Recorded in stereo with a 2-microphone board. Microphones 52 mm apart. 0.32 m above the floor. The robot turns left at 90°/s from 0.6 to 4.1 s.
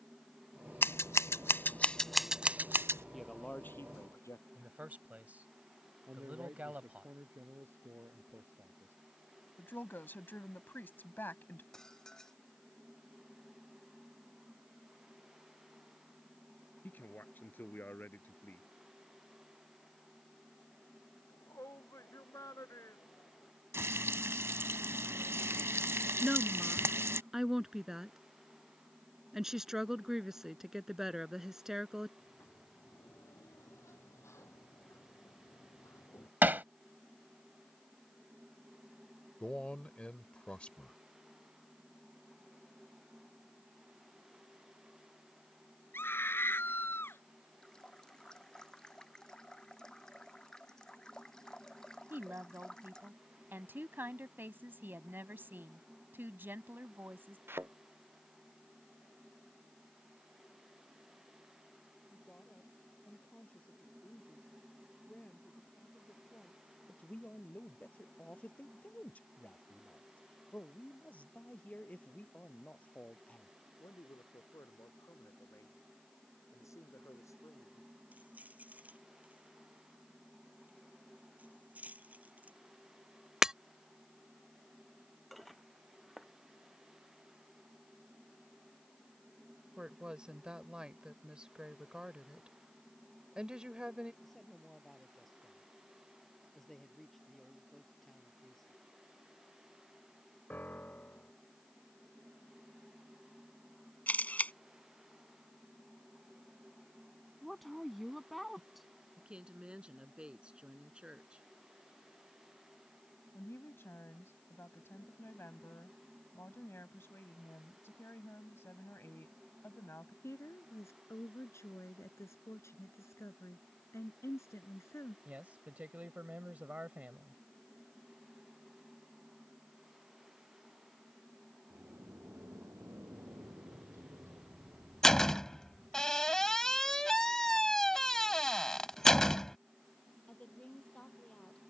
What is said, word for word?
Yeah, the large heat ray projector. In the first place, the little Gallipot. The Drilgos had driven the priests back into... He can watch until we are ready to flee. Oh, the humanity! No, Mama, I won't be that. And she struggled grievously to get the better of the hysterical... Go on and prosper. He loved old people, and two kinder faces he had never seen, two gentler voices. He got up, unconscious of his bruises, ran to the top of the flight. But we are no better off if they don't, Ralphie laughed. For we must die here if we are not hauled out. Wendy would have preferred a more permanent arrangement, and it seemed to her that spring would be... For it was in that light that Miss Grey regarded it. And did you have any... He said no more about it just then, as they had reached the old ghost town of Greasy. What are you about? I can't imagine a Bates joining church. When he returned, about the tenth of November, Martiniere persuaded him to carry home seven or eight of the Malcolm. Peter was overjoyed at this fortunate discovery, and instantly so. Yes, particularly for members of our family. As it rings softly out,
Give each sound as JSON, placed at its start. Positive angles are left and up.
{"t": 0.8, "sound": "scissors", "side_deg": 50}
{"t": 3.1, "sound": "a man speaking", "azimuth_deg": -175}
{"t": 4.5, "sound": "a man speaking", "side_deg": -35}
{"t": 6.1, "sound": "a man speaking", "side_deg": -55}
{"t": 9.6, "sound": "a woman speaking", "side_deg": 40}
{"t": 11.7, "sound": "dishes clattering", "side_deg": 10}
{"t": 16.8, "sound": "a man speaking", "side_deg": 40}
{"t": 21.3, "sound": "a shout", "side_deg": 80}
{"t": 23.7, "sound": "frying", "side_deg": -60}
{"t": 26.2, "sound": "a woman speaking", "side_deg": -10}
{"t": 32.2, "sound": "a sliding door", "side_deg": 65}
{"t": 36.4, "sound": "hammering", "side_deg": -40}
{"t": 39.4, "sound": "a man speaking", "side_deg": 20}
{"t": 45.9, "sound": "a scream", "side_deg": 50}
{"t": 47.6, "sound": "a running tap", "side_deg": 15}
{"t": 52.1, "sound": "a woman speaking", "side_deg": -45}
{"t": 57.5, "sound": "a thud", "side_deg": -50}
{"t": 62.1, "sound": "a woman speaking", "side_deg": 25}
{"t": 66.9, "sound": "a man speaking", "side_deg": 30}
{"t": 73.8, "sound": "a man speaking", "side_deg": 85}
{"t": 78.1, "sound": "keys jangling", "side_deg": -30}
{"t": 83.4, "sound": "breaking glass", "side_deg": -15}
{"t": 85.3, "sound": "dishes clattering", "side_deg": 0}
{"t": 89.8, "sound": "a woman speaking", "side_deg": -20}
{"t": 94.2, "sound": "a man speaking", "side_deg": 5}
{"t": 100.5, "sound": "a piano", "side_deg": 35}
{"t": 104.1, "sound": "a camera shutter", "side_deg": 30}
{"t": 107.4, "sound": "a woman speaking", "side_deg": 0}
{"t": 109.2, "sound": "a woman speaking", "side_deg": -20}
{"t": 113.3, "sound": "a woman speaking", "side_deg": 55}
{"t": 120.2, "sound": "a woman speaking", "side_deg": 65}
{"t": 125.2, "sound": "a man speaking", "side_deg": -35}
{"t": 131.7, "sound": "a sliding door", "side_deg": -65}
{"t": 135.0, "sound": "a door slam", "side_deg": 10}
{"t": 140.3, "sound": "a woman speaking", "side_deg": 20}